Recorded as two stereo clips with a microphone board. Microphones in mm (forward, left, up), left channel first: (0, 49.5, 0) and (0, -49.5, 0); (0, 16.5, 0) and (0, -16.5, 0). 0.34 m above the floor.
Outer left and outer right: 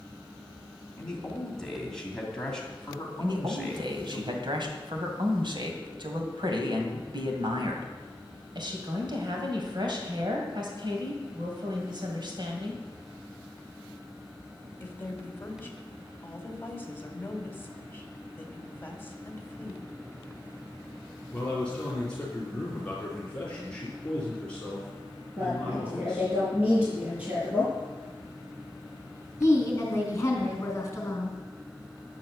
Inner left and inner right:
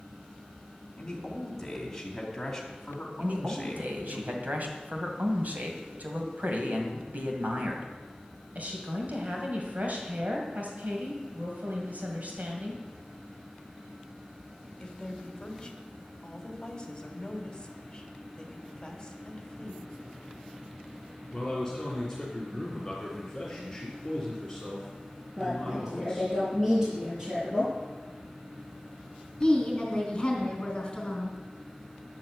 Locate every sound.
1.0 s a man speaking: 5° left (ahead or behind), 2.5 m
3.2 s a man speaking: 55° right (ahead or behind), 2 m
8.6 s a woman speaking: 55° right (ahead or behind), 2.5 m
14.8 s a woman speaking: 25° left (ahead or behind), 2 m
21.3 s a man speaking: 10° left (ahead or behind), 3.5 m
25.4 s a woman speaking: 25° right (ahead or behind), 5.5 m
29.4 s a woman speaking: 25° left (ahead or behind), 3.5 m